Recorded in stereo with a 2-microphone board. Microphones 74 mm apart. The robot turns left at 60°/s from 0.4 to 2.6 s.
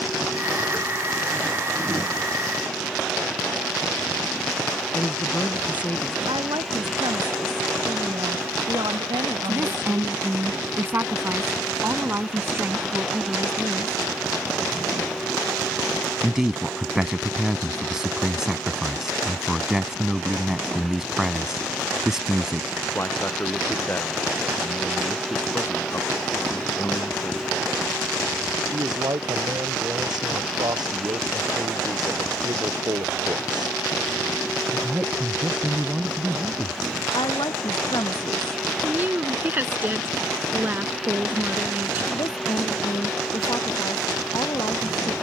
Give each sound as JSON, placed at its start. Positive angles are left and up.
{"t": 4.9, "sound": "a woman speaking", "side_deg": 25}
{"t": 6.3, "sound": "a woman speaking", "side_deg": -75}
{"t": 9.4, "sound": "a woman speaking", "side_deg": -30}
{"t": 16.2, "sound": "a man speaking", "side_deg": -5}
{"t": 22.9, "sound": "a man speaking", "side_deg": 30}
{"t": 28.7, "sound": "a man speaking", "side_deg": -60}
{"t": 34.7, "sound": "a man speaking", "side_deg": -20}
{"t": 37.1, "sound": "a woman speaking", "side_deg": 75}
{"t": 38.8, "sound": "a woman speaking", "side_deg": -25}
{"t": 42.1, "sound": "a woman speaking", "side_deg": 55}